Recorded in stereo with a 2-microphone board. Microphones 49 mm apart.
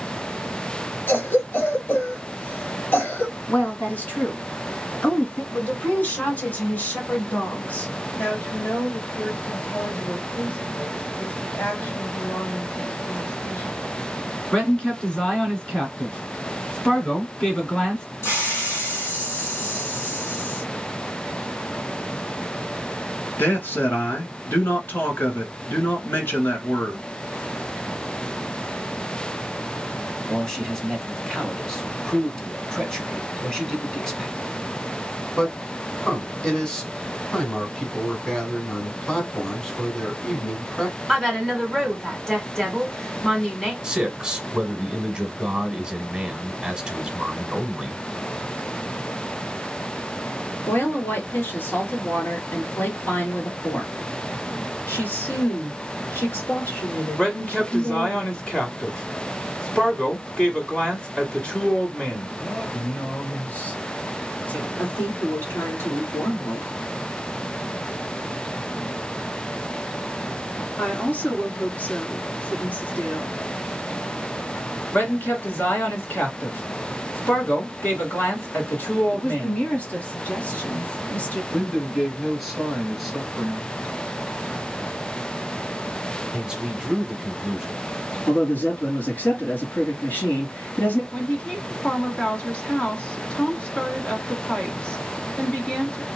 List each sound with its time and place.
1.1 s a cough: 50° left (ahead or behind), 2.5 m
3.5 s a woman speaking: 35° left (ahead or behind), 1.4 m
5.5 s a woman speaking: 40° left (ahead or behind), 1.9 m
8.2 s a woman speaking: 50° left (ahead or behind), 2.5 m
14.5 s a man speaking: 20° left (ahead or behind), 1.8 m
18.2 s a hiss: 65° left (ahead or behind), 1.9 m
23.4 s a man speaking: 50° left (ahead or behind), 1.8 m
30.3 s a man speaking: 10° left (ahead or behind), 1.4 m
35.4 s a man speaking: 15° left (ahead or behind), 1.2 m
41.1 s a woman speaking: 15° left (ahead or behind), 1.6 m
43.8 s a man speaking: 20° right (ahead or behind), 1.2 m
50.7 s a woman speaking: 55° left (ahead or behind), 2 m
54.9 s a woman speaking: 55° left (ahead or behind), 2.5 m
57.2 s a man speaking: 25° left (ahead or behind), 1.5 m
62.4 s a man speaking: 35° left (ahead or behind), 2.5 m
64.8 s a woman speaking: 55° left (ahead or behind), 2.5 m
70.8 s a woman speaking: 40° left (ahead or behind), 2.5 m
74.9 s a man speaking: 50° left (ahead or behind), 2.5 m
79.1 s a woman speaking: 30° left (ahead or behind), 1.7 m
81.5 s a man speaking: 5° left (ahead or behind), 1.5 m
86.3 s a man speaking: 20° right (ahead or behind), 1.4 m
88.3 s a man speaking: 40° left (ahead or behind), 2.5 m
91.1 s a woman speaking: 30° left (ahead or behind), 1.1 m